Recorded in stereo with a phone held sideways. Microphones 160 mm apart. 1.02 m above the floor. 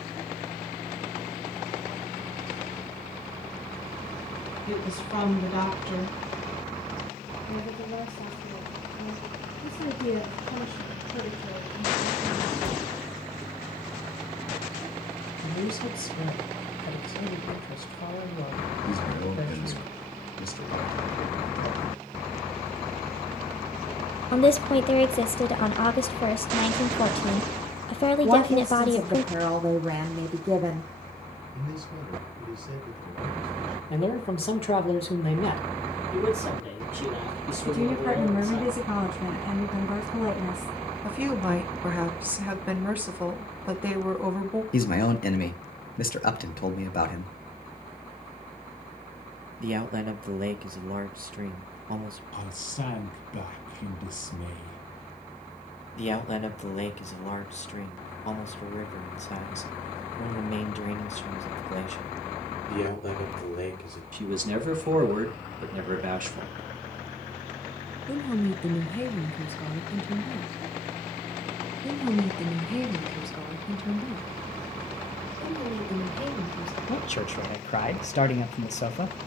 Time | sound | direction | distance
4.7 | a woman speaking | 15° left (ahead or behind) | 6.5 m
7.5 | a woman speaking | 60° left (ahead or behind) | 3 m
12.6 | a cupboard door | 55° right (ahead or behind) | 1.3 m
15.4 | a woman speaking | 65° left (ahead or behind) | 1.7 m
18.9 | a man speaking | 70° left (ahead or behind) | 1.3 m
24.3 | a woman speaking | 35° left (ahead or behind) | 0.5 m
28.2 | a woman speaking | 20° right (ahead or behind) | 1.0 m
31.5 | a man speaking | 30° right (ahead or behind) | 5.5 m
33.9 | a man speaking | 35° left (ahead or behind) | 2 m
36.1 | a man speaking | 15° right (ahead or behind) | 6 m
37.6 | a woman speaking | centre (ahead or behind) | 7 m
41.0 | a woman speaking | 10° right (ahead or behind) | 1.5 m
44.7 | a man speaking | 65° left (ahead or behind) | 1.1 m
49.6 | a man speaking | 60° right (ahead or behind) | 0.5 m
52.3 | a man speaking | 55° left (ahead or behind) | 1.4 m
56.0 | a man speaking | 45° left (ahead or behind) | 1.2 m
62.7 | a man speaking | 70° left (ahead or behind) | 3 m
64.1 | a man speaking | 55° right (ahead or behind) | 1.6 m
68.1 | a woman speaking | 15° left (ahead or behind) | 0.8 m
71.8 | a woman speaking | 5° right (ahead or behind) | 1.7 m
75.4 | a woman speaking | 10° left (ahead or behind) | 5 m
76.9 | a man speaking | 45° left (ahead or behind) | 0.8 m